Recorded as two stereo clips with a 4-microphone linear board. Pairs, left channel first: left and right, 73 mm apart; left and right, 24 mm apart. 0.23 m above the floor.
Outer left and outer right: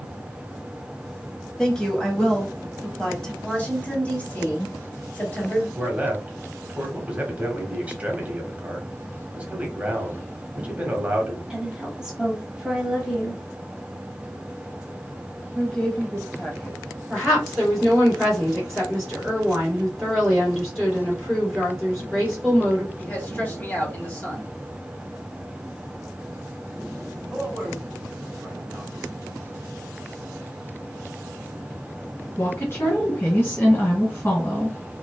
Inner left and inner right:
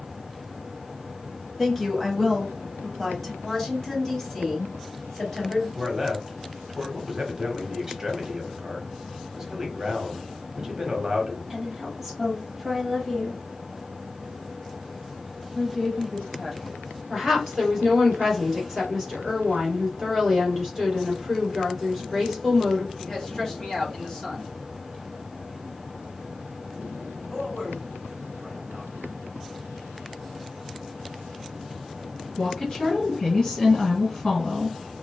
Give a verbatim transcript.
Thank you, I will, replied Tom. Washington, D C, September. Before I left, Fort Hope was evidently the extremity of the car. It was hilly ground, which had been allowed to... And it helps both, for I love you. Who gave you this packet? Perhaps there was no one present except Mister Irwine, who thoroughly understood and approved Arthur's graceful mode of... He had stretched me out in the sun. Walk at your own pace, and I will follow.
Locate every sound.
1.6 s a woman speaking: 10° left (ahead or behind), 1.0 m
3.4 s a woman speaking: 20° left (ahead or behind), 1.9 m
5.8 s a man speaking: 20° right (ahead or behind), 1.0 m
11.5 s a woman speaking: 10° right (ahead or behind), 1.5 m
15.6 s a woman speaking: 15° left (ahead or behind), 0.9 m
17.1 s a woman speaking: 5° right (ahead or behind), 2.5 m
23.0 s a man speaking: 25° left (ahead or behind), 1.5 m
27.3 s a man speaking: 10° right (ahead or behind), 2.0 m
32.4 s a woman speaking: 30° left (ahead or behind), 1.6 m